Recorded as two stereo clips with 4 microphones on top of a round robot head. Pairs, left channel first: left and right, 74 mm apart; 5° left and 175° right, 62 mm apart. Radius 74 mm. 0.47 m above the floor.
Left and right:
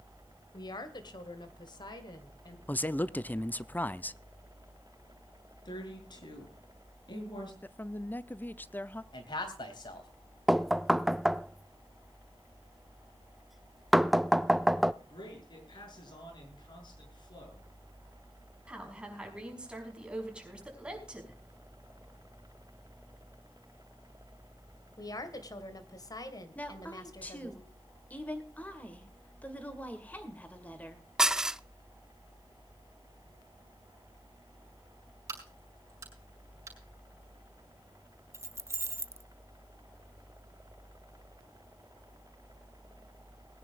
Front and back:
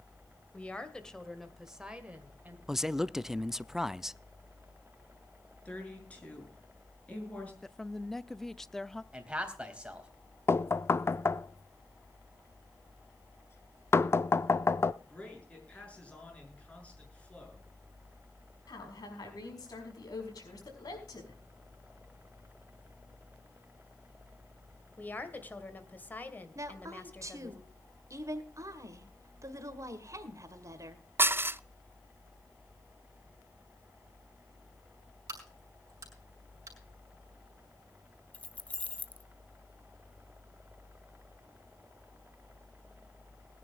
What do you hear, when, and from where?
0.5 s a woman speaking: 70° left, 2 m; by 2.6 s 125° left, 2 m
2.7 s a man speaking: 110° left, 0.7 m
5.7 s a woman speaking: 70° left, 6 m
7.6 s a woman speaking: 75° left, 0.7 m
9.1 s a man speaking: 110° left, 3.5 m
10.5 s knocking: 5° right, 0.6 m
15.0 s a man speaking: 70° left, 7 m
18.7 s a woman speaking: 15° right, 5 m
25.0 s a woman speaking: 60° left, 2.5 m
26.6 s a woman speaking: 160° left, 2 m
31.2 s dishes clattering: 165° right, 0.5 m
35.3 s a crack: 140° right, 4 m
38.3 s keys jangling: 55° right, 0.8 m